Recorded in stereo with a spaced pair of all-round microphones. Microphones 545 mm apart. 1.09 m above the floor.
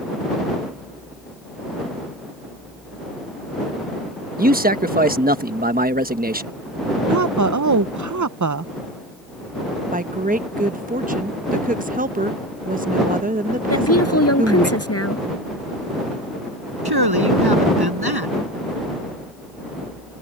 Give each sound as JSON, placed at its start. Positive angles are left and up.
{"t": 4.4, "sound": "a man speaking", "side_deg": -15}
{"t": 7.1, "sound": "a woman speaking", "side_deg": -35}
{"t": 9.9, "sound": "a woman speaking", "side_deg": -15}
{"t": 13.7, "sound": "a woman speaking", "side_deg": 25}
{"t": 16.9, "sound": "a man speaking", "side_deg": -45}